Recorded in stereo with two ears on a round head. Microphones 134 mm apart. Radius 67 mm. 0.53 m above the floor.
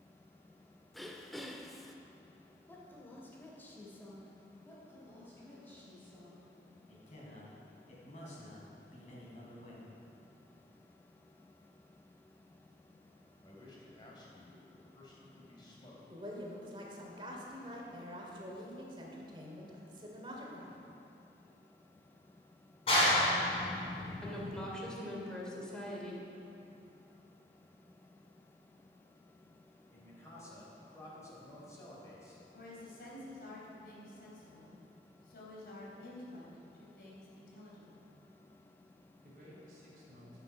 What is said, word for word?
William looks like some ghastly nightmare after an evening's entertainment at the cinematograph. An obnoxious member of society. In Mikasa, the province of North Celebates. Whereas the senses are to things sensible, so is our intellect to things intelligible. The great six moons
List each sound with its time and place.
0.9 s throat clearing: centre (ahead or behind), 0.6 m
2.7 s a woman speaking: 15° left (ahead or behind), 2.5 m
4.7 s a woman speaking: 15° left (ahead or behind), 3 m
6.9 s a man speaking: 50° left (ahead or behind), 3.5 m
13.4 s a man speaking: 30° left (ahead or behind), 3 m
16.1 s a woman speaking: 35° right (ahead or behind), 1.9 m
22.9 s a clap: 40° left (ahead or behind), 3.5 m
24.2 s a woman speaking: 5° left (ahead or behind), 2 m
29.9 s a man speaking: 20° left (ahead or behind), 3.5 m
32.5 s a woman speaking: 70° left (ahead or behind), 3.5 m
39.2 s a man speaking: 70° right (ahead or behind), 3 m